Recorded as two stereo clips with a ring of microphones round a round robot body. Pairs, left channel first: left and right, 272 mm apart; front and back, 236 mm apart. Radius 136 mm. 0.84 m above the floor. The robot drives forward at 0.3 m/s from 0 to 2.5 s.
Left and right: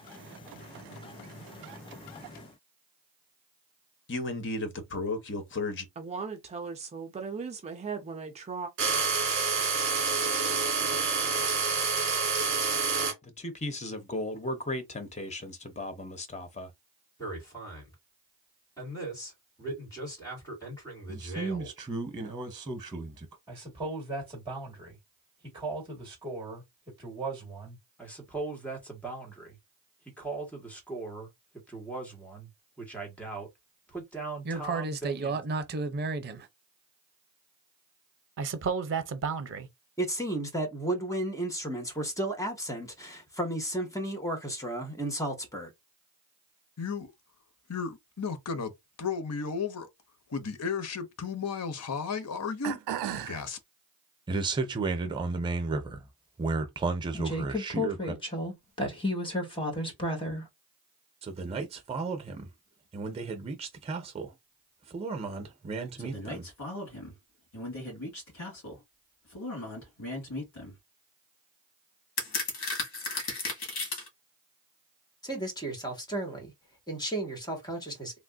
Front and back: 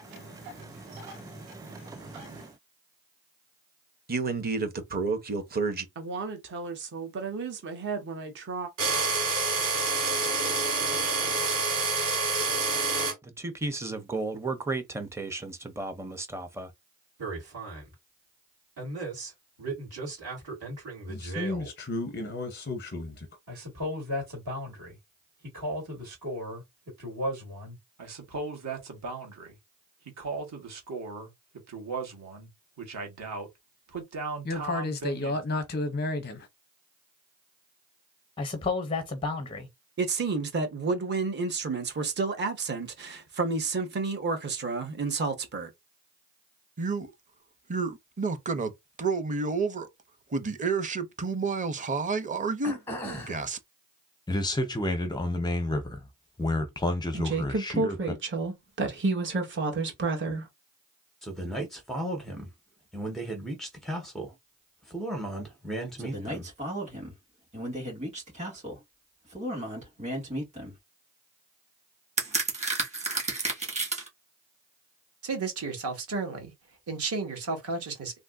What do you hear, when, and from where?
4.1 s a man speaking: 135° left, 0.8 m
6.0 s a woman speaking: 150° right, 0.6 m
8.8 s a drill: 135° right, 1.6 m
13.2 s a man speaking: 115° left, 0.5 m
17.2 s a man speaking: 165° left, 2.5 m
21.1 s a man speaking: 20° right, 0.8 m
23.5 s a man speaking: 165° right, 1.8 m
28.0 s a man speaking: 175° left, 1.4 m
34.5 s a man speaking: 45° right, 0.6 m
38.4 s a man speaking: 65° right, 0.6 m
40.0 s a man speaking: 165° left, 0.9 m
46.8 s a man speaking: 120° left, 0.7 m
52.6 s throat clearing: 80° right, 0.6 m
54.3 s a man speaking: 45° right, 0.5 m
57.1 s a woman speaking: 160° left, 1.3 m
61.2 s a man speaking: 85° right, 0.6 m
66.0 s a man speaking: 120° left, 2.0 m
72.2 s a crack: 125° left, 1.5 m
75.2 s a man speaking: 165° left, 1.3 m